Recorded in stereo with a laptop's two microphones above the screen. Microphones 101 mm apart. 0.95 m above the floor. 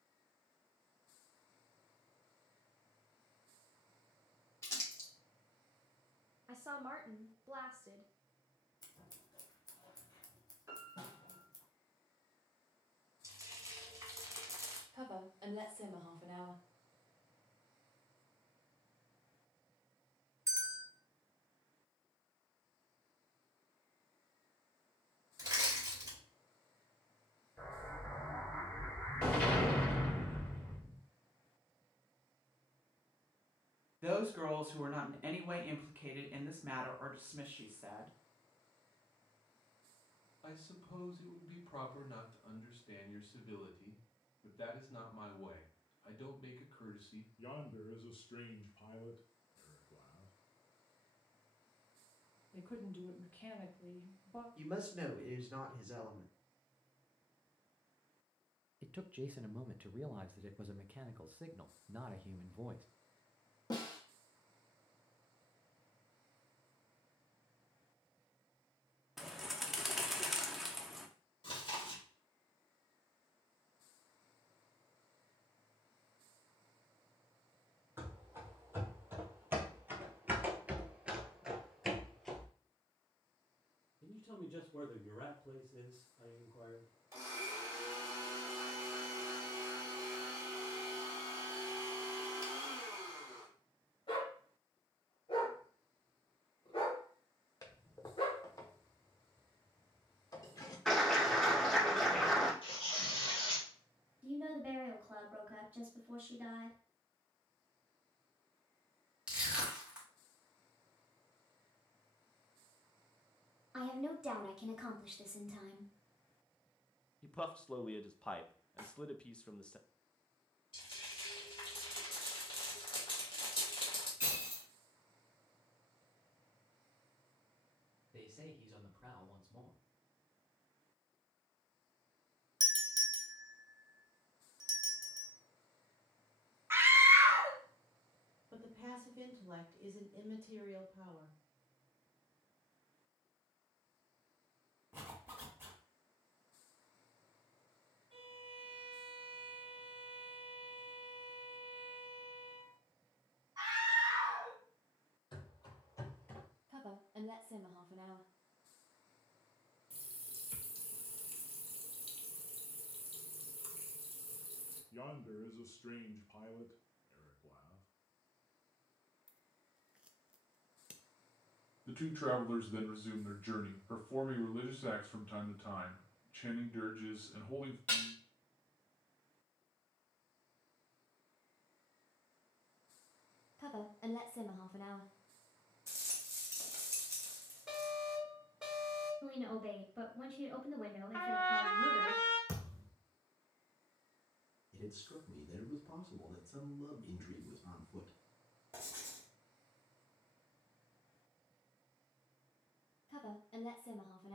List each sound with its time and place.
4.6 s crumpling: 30° left (ahead or behind), 2 m
6.5 s a woman speaking: 25° right (ahead or behind), 0.5 m
8.8 s scissors: 45° left (ahead or behind), 1.0 m
10.7 s a piano: 30° right (ahead or behind), 2.5 m
13.2 s frying: 30° right (ahead or behind), 1.1 m
14.9 s a woman speaking: 50° right (ahead or behind), 1.6 m
20.5 s a bell: 30° right (ahead or behind), 0.7 m
25.4 s crushing: 40° right (ahead or behind), 2.5 m
27.6 s an explosion: 15° left (ahead or behind), 3 m
34.0 s a woman speaking: 20° right (ahead or behind), 0.9 m
40.4 s a man speaking: 60° left (ahead or behind), 1.5 m
47.4 s a man speaking: 60° left (ahead or behind), 0.6 m
52.5 s a woman speaking: 20° left (ahead or behind), 1.3 m
54.6 s a woman speaking: 10° right (ahead or behind), 1.6 m
58.8 s a man speaking: 15° right (ahead or behind), 0.6 m
63.7 s a snare drum: 40° left (ahead or behind), 1.2 m
69.2 s a bird: centre (ahead or behind), 0.8 m
71.4 s chewing: 55° left (ahead or behind), 1.5 m
78.0 s running footsteps: 25° right (ahead or behind), 1.9 m; by 82.5 s 5° left (ahead or behind), 1.1 m
84.0 s a man speaking: 30° left (ahead or behind), 1.5 m
87.1 s a blender: 35° right (ahead or behind), 2.5 m
94.1 s a dog barking: 65° left (ahead or behind), 1.4 m
97.6 s a toilet flushing: 35° left (ahead or behind), 0.9 m
100.8 s a clap: 5° left (ahead or behind), 2.5 m
102.6 s tearing paper: 60° left (ahead or behind), 1.5 m
104.2 s a woman speaking: 20° right (ahead or behind), 1.4 m
109.3 s crushing: 10° right (ahead or behind), 2.5 m
113.7 s a woman speaking: 5° right (ahead or behind), 1.8 m
117.2 s a man speaking: 10° left (ahead or behind), 0.6 m
118.8 s a drawer: 30° right (ahead or behind), 1.5 m
120.7 s frying: 55° left (ahead or behind), 1.7 m
124.2 s breaking glass: 25° right (ahead or behind), 2 m
128.1 s a man speaking: 5° right (ahead or behind), 1.8 m
132.6 s a doorbell: 40° right (ahead or behind), 0.8 m
136.7 s a scream: 25° right (ahead or behind), 0.5 m
138.5 s a woman speaking: 25° right (ahead or behind), 1.9 m
144.9 s a zipper: 25° right (ahead or behind), 1.0 m
148.1 s a violin: 65° right (ahead or behind), 0.5 m
153.6 s a scream: 40° right (ahead or behind), 2.5 m
155.3 s running footsteps: 55° left (ahead or behind), 1.5 m; by 156.5 s 15° left (ahead or behind), 1.0 m
156.7 s a woman speaking: 60° right (ahead or behind), 0.7 m
159.9 s a running tap: 75° right (ahead or behind), 0.7 m
164.9 s a man speaking: 30° left (ahead or behind), 0.5 m
169.3 s scissors: 10° right (ahead or behind), 0.5 m
171.9 s a man speaking: 20° left (ahead or behind), 1.6 m
177.9 s dishes clattering: 15° left (ahead or behind), 2.5 m
183.6 s a woman speaking: 25° left (ahead or behind), 0.7 m
185.9 s a rattle: 30° right (ahead or behind), 1.2 m
187.7 s an alarm: 5° right (ahead or behind), 2.5 m
189.2 s a woman speaking: 10° right (ahead or behind), 1.1 m
191.1 s a trumpet: 25° left (ahead or behind), 0.8 m
192.5 s a thud: 30° right (ahead or behind), 1.5 m
194.7 s a man speaking: 30° left (ahead or behind), 3 m
198.7 s writing: 25° right (ahead or behind), 1.2 m
203.1 s a woman speaking: 70° left (ahead or behind), 1.0 m